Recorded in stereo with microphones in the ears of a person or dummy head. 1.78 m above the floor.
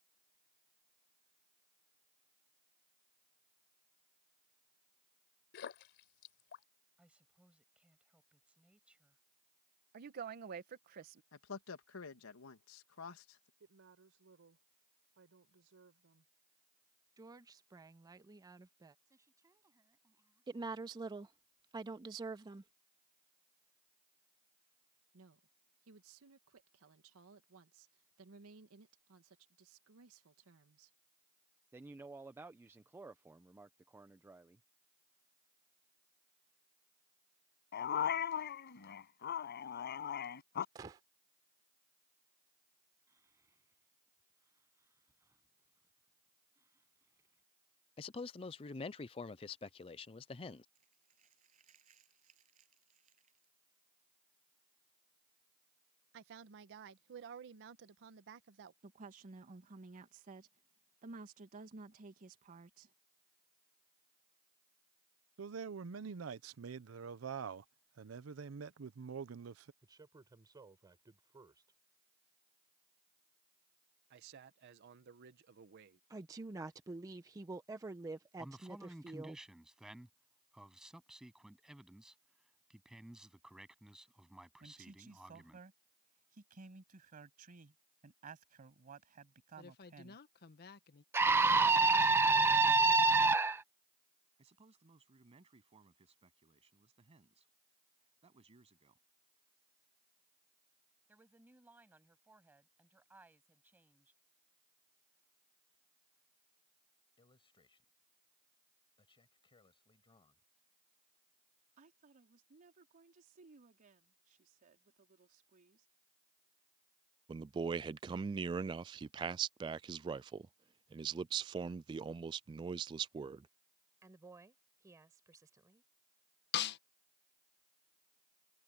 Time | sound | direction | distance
5.5 | a splash | 50° left (ahead or behind) | ?
7.0 | a woman speaking | 5° right (ahead or behind) | ?
9.9 | a woman speaking | 45° right (ahead or behind) | ?
11.3 | a man speaking | 75° left (ahead or behind) | ?
13.6 | a woman speaking | 70° right (ahead or behind) | ?
17.2 | a woman speaking | 20° right (ahead or behind) | ?
19.1 | a woman speaking | 15° right (ahead or behind) | ?
20.5 | a woman speaking | 25° right (ahead or behind) | ?
25.1 | a woman speaking | 90° right | ?
31.7 | a man speaking | 15° right (ahead or behind) | ?
37.7 | a dog barking | 55° left (ahead or behind) | ?
40.8 | a gunshot | 20° right (ahead or behind) | ?
43.1 | whispering | 15° right (ahead or behind) | ?
48.0 | a man speaking | 25° left (ahead or behind) | ?
50.8 | crumpling | 40° right (ahead or behind) | ?
56.1 | a woman speaking | 55° right (ahead or behind) | ?
58.8 | a woman speaking | 45° right (ahead or behind) | ?
65.4 | a man speaking | 75° right (ahead or behind) | ?
69.8 | a man speaking | 20° right (ahead or behind) | ?
74.1 | a man speaking | 55° right (ahead or behind) | ?
76.1 | a woman speaking | 20° right (ahead or behind) | ?
78.4 | a man speaking | 5° right (ahead or behind) | ?
84.6 | a man speaking | 45° right (ahead or behind) | ?
89.6 | a woman speaking | 55° left (ahead or behind) | ?
91.1 | a scream | 15° right (ahead or behind) | ?
94.4 | a man speaking | 30° right (ahead or behind) | ?
101.1 | a woman speaking | 10° right (ahead or behind) | ?
107.2 | a man speaking | 25° left (ahead or behind) | ?
111.8 | a woman speaking | 45° right (ahead or behind) | ?
117.3 | a man speaking | 30° right (ahead or behind) | ?
124.0 | a woman speaking | 15° right (ahead or behind) | ?
126.5 | a snare drum | 60° left (ahead or behind) | ?